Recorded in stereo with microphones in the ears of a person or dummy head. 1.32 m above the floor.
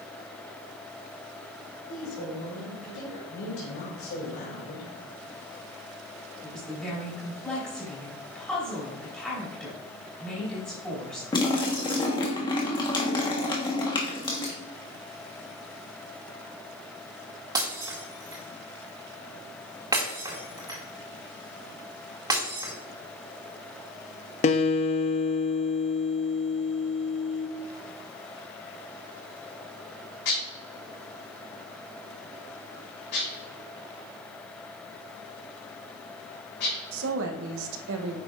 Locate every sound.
1.9 s a woman speaking: 50° left (ahead or behind), 3.5 m; by 4.9 s 55° left (ahead or behind), 2 m
6.4 s a woman speaking: 10° left (ahead or behind), 2.5 m
11.3 s a splash: 25° left (ahead or behind), 1.3 m
17.6 s breaking glass: 15° right (ahead or behind), 1.9 m
24.4 s a guitar: 35° left (ahead or behind), 0.7 m
30.2 s dishes clattering: 65° left (ahead or behind), 3.5 m
36.9 s a woman speaking: 65° right (ahead or behind), 1.0 m